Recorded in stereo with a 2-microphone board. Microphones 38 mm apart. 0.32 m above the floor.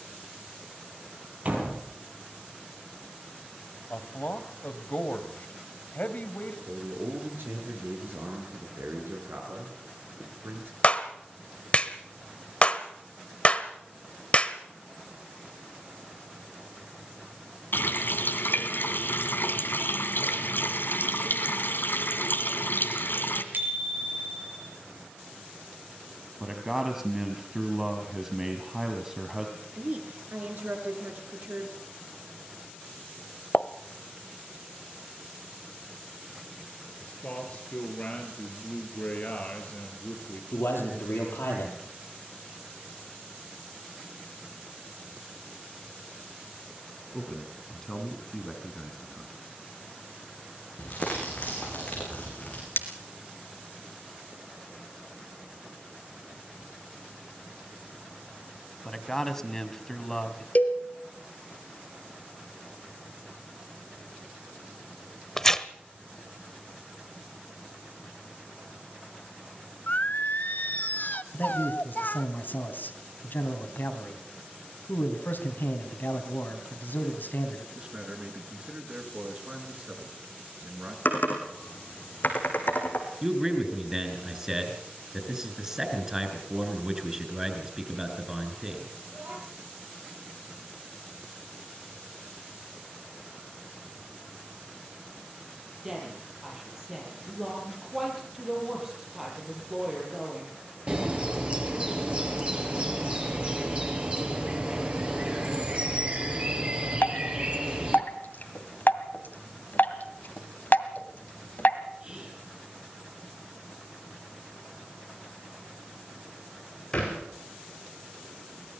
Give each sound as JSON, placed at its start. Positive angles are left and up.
{"t": 1.4, "sound": "a door slam", "side_deg": -45, "distance_m": 5.5}
{"t": 3.9, "sound": "a man speaking", "side_deg": 45, "distance_m": 2.0}
{"t": 6.7, "sound": "a man speaking", "side_deg": -75, "distance_m": 6.0}
{"t": 10.8, "sound": "a clap", "side_deg": 35, "distance_m": 1.4}
{"t": 17.7, "sound": "a running tap", "side_deg": 70, "distance_m": 1.9}
{"t": 23.5, "sound": "a bicycle bell", "side_deg": -55, "distance_m": 4.5}
{"t": 26.4, "sound": "a man speaking", "side_deg": -15, "distance_m": 1.8}
{"t": 29.6, "sound": "a woman speaking", "side_deg": -55, "distance_m": 5.0}
{"t": 33.5, "sound": "a pop", "side_deg": 40, "distance_m": 0.7}
{"t": 37.0, "sound": "a man speaking", "side_deg": 35, "distance_m": 4.5}
{"t": 40.5, "sound": "a man speaking", "side_deg": 70, "distance_m": 8.0}
{"t": 47.1, "sound": "a man speaking", "side_deg": 5, "distance_m": 3.0}
{"t": 50.8, "sound": "crumpling", "side_deg": 35, "distance_m": 7.5}
{"t": 52.8, "sound": "breaking glass", "side_deg": 80, "distance_m": 2.5}
{"t": 58.9, "sound": "a man speaking", "side_deg": 10, "distance_m": 2.5}
{"t": 60.5, "sound": "a cowbell", "side_deg": 40, "distance_m": 3.0}
{"t": 65.4, "sound": "tearing paper", "side_deg": 15, "distance_m": 0.8}
{"t": 69.9, "sound": "singing", "side_deg": 55, "distance_m": 0.8}
{"t": 71.3, "sound": "a man speaking", "side_deg": 60, "distance_m": 3.0}
{"t": 77.8, "sound": "a man speaking", "side_deg": -30, "distance_m": 5.0}
{"t": 81.0, "sound": "typing on a keyboard", "side_deg": 55, "distance_m": 4.0}
{"t": 83.2, "sound": "a man speaking", "side_deg": -15, "distance_m": 4.5}
{"t": 89.1, "sound": "a child speaking", "side_deg": -40, "distance_m": 9.0}
{"t": 95.8, "sound": "a woman speaking", "side_deg": -15, "distance_m": 8.0}
{"t": 100.9, "sound": "a bird", "side_deg": -30, "distance_m": 4.0}
{"t": 107.0, "sound": "dripping", "side_deg": 55, "distance_m": 2.0}
{"t": 112.0, "sound": "whispering", "side_deg": -35, "distance_m": 4.0}
{"t": 116.9, "sound": "a thud", "side_deg": 20, "distance_m": 9.0}